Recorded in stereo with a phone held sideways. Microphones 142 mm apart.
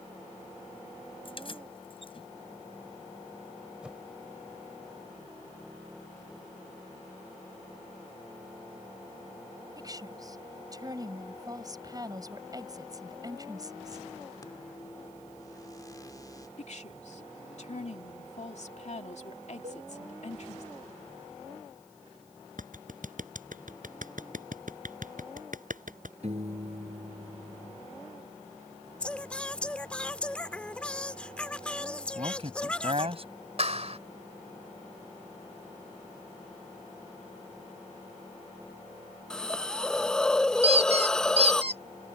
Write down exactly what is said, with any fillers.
Pictures, turning and false panels were exits and entrances. Pictures, turning and false panels were exits and entrances. Look at the grass.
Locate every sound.
1.2 s keys jangling: 40° left (ahead or behind)
3.8 s a whoosh: 5° right (ahead or behind)
9.8 s a woman speaking: 30° right (ahead or behind)
14.4 s a microwave: 30° left (ahead or behind)
16.6 s a woman speaking: 60° left (ahead or behind)
19.6 s a cowbell: 85° right
22.6 s a clap: 80° right
26.2 s a piano: 55° right (ahead or behind)
29.0 s singing: 10° left (ahead or behind)
32.1 s a man speaking: 45° right (ahead or behind)
33.6 s a clap: 50° right (ahead or behind)
39.3 s a hiss: 5° left (ahead or behind)
40.6 s a squeak: 50° right (ahead or behind)